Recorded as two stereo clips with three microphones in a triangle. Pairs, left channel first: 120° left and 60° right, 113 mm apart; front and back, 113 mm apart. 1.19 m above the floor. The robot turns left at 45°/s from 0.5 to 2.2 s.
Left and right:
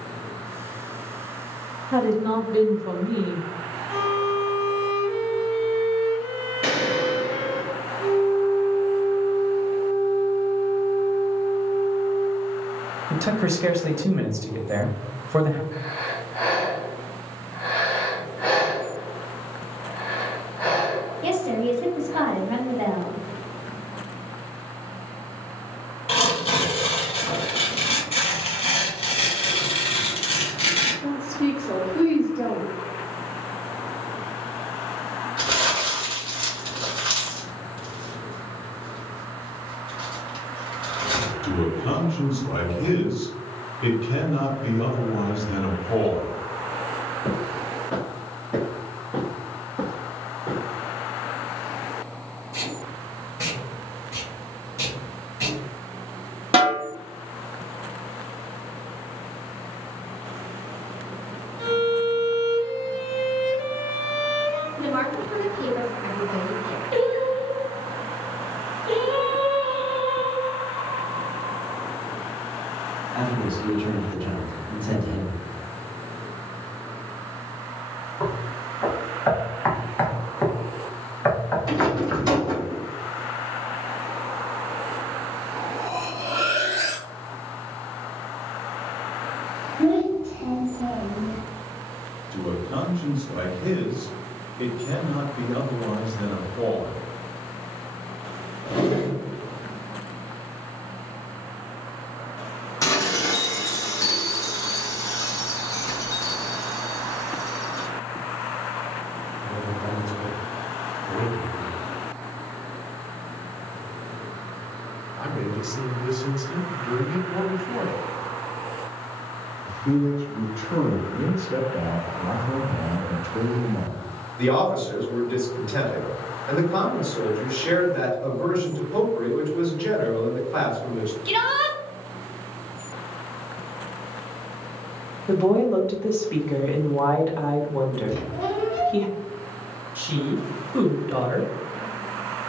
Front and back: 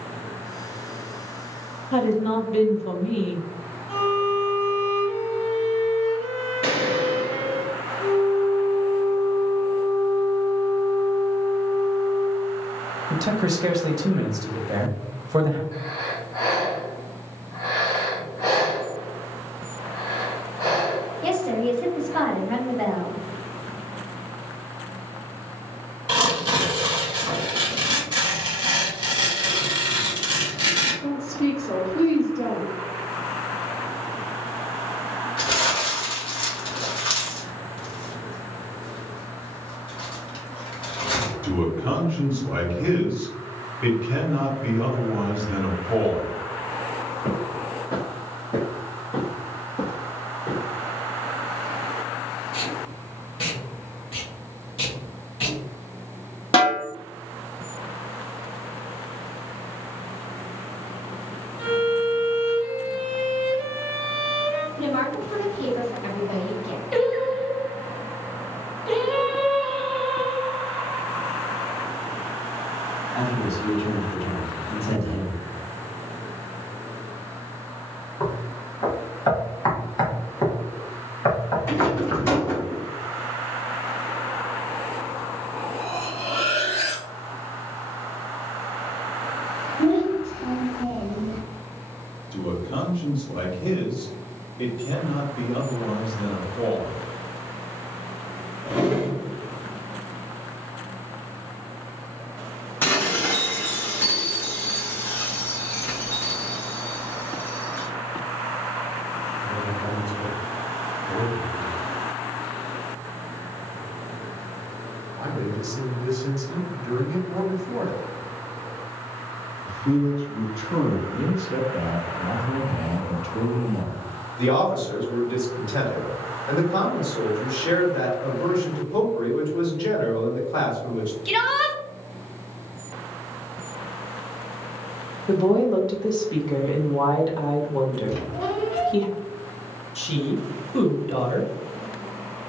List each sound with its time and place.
1.9 s a woman speaking: 5° left, 0.7 m; by 3.5 s 5° right, 0.7 m
3.9 s a violin: 20° left, 1.6 m
6.6 s an explosion: 25° right, 1.7 m
8.0 s a flute: 25° right, 2.0 m
13.1 s a man speaking: 125° right, 0.7 m
15.7 s breathing: 50° left, 1.2 m
21.2 s a woman speaking: 75° right, 1.2 m
26.1 s tearing paper: 135° left, 0.9 m
31.0 s a woman speaking: 15° left, 1.9 m
35.4 s crumpling: 30° right, 1.1 m
41.4 s a man speaking: 110° left, 1.3 m
47.2 s footsteps: 55° left, 1.7 m; by 50.6 s 5° right, 2.5 m
52.5 s tape being pulled: 5° right, 1.4 m
56.5 s a snare drum: 30° right, 1.0 m
61.6 s a violin: 110° right, 0.9 m
64.8 s a woman speaking: 5° left, 1.6 m
66.9 s singing: 85° right, 0.6 m
73.1 s a man speaking: 25° right, 1.4 m
78.2 s knocking: 50° left, 0.8 m
81.7 s a rattle: 55° right, 1.3 m
85.6 s cutlery clinking: straight ahead, 0.9 m
89.8 s a child speaking: 10° left, 1.3 m
92.3 s a man speaking: 30° right, 1.1 m
98.7 s a drawer: 115° left, 1.2 m
102.8 s dishes clattering: 70° left, 0.7 m
109.4 s a man speaking: 5° right, 1.5 m
115.2 s a man speaking: 140° right, 0.8 m
119.7 s a man speaking: 55° left, 1.6 m
121.1 s a man speaking: straight ahead, 1.5 m
124.4 s a man speaking: 40° left, 1.8 m
131.2 s a shout: 90° right, 1.1 m
135.3 s a woman speaking: 50° left, 0.8 m
138.1 s a squeak: 60° left, 1.1 m
139.9 s a woman speaking: 15° left, 1.0 m